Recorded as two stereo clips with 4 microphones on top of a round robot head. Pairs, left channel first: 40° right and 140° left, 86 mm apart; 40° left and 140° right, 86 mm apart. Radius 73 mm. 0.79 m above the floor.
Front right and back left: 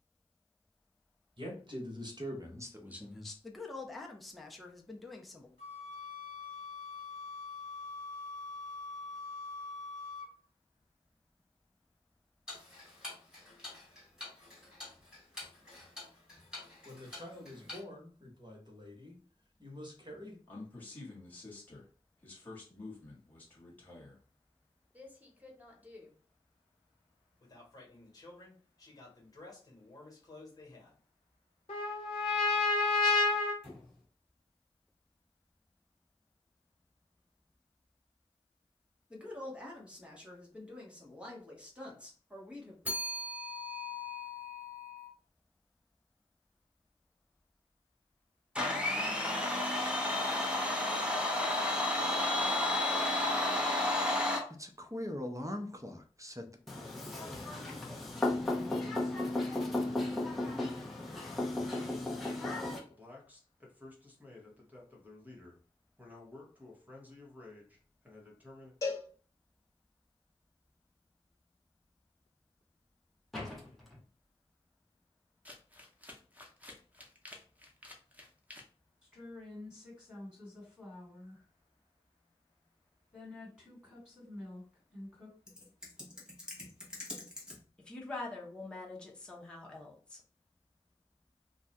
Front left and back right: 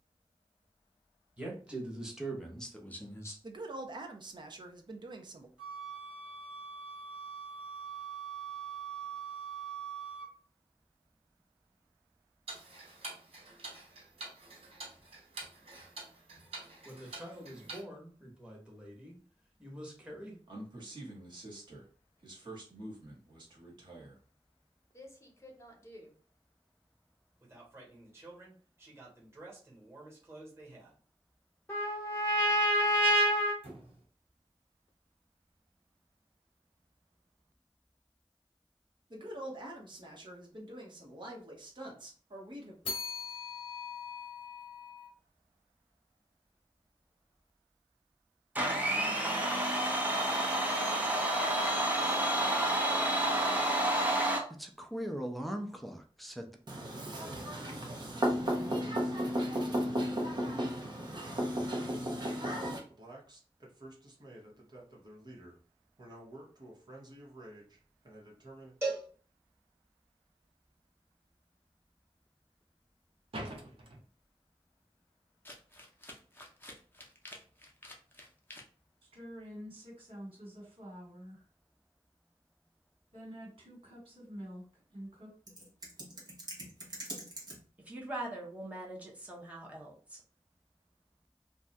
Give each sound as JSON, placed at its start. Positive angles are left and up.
{"t": 1.4, "sound": "a man speaking", "azimuth_deg": 145, "distance_m": 1.4}
{"t": 3.4, "sound": "a woman speaking", "azimuth_deg": -130, "distance_m": 0.6}
{"t": 5.6, "sound": "a flute", "azimuth_deg": -65, "distance_m": 1.1}
{"t": 12.5, "sound": "ticking", "azimuth_deg": -140, "distance_m": 1.8}
{"t": 16.9, "sound": "a man speaking", "azimuth_deg": 145, "distance_m": 1.2}
{"t": 20.5, "sound": "a man speaking", "azimuth_deg": -110, "distance_m": 1.5}
{"t": 24.9, "sound": "a woman speaking", "azimuth_deg": 75, "distance_m": 1.0}
{"t": 27.4, "sound": "a man speaking", "azimuth_deg": -80, "distance_m": 1.4}
{"t": 31.7, "sound": "a trumpet", "azimuth_deg": -25, "distance_m": 0.6}
{"t": 33.6, "sound": "a squeak", "azimuth_deg": -130, "distance_m": 1.8}
{"t": 39.1, "sound": "a woman speaking", "azimuth_deg": -145, "distance_m": 1.2}
{"t": 42.9, "sound": "a bell", "azimuth_deg": 65, "distance_m": 0.8}
{"t": 48.5, "sound": "a blender", "azimuth_deg": -170, "distance_m": 0.8}
{"t": 54.5, "sound": "a man speaking", "azimuth_deg": 130, "distance_m": 0.6}
{"t": 56.7, "sound": "knocking", "azimuth_deg": -130, "distance_m": 0.9}
{"t": 62.9, "sound": "a man speaking", "azimuth_deg": -155, "distance_m": 1.2}
{"t": 68.8, "sound": "a cowbell", "azimuth_deg": -85, "distance_m": 1.5}
{"t": 73.3, "sound": "a door slam", "azimuth_deg": -130, "distance_m": 0.8}
{"t": 75.5, "sound": "crumpling", "azimuth_deg": 80, "distance_m": 0.8}
{"t": 79.0, "sound": "a woman speaking", "azimuth_deg": -135, "distance_m": 1.9}
{"t": 85.5, "sound": "typing on a keyboard", "azimuth_deg": -145, "distance_m": 1.2}
{"t": 87.8, "sound": "a woman speaking", "azimuth_deg": -100, "distance_m": 0.9}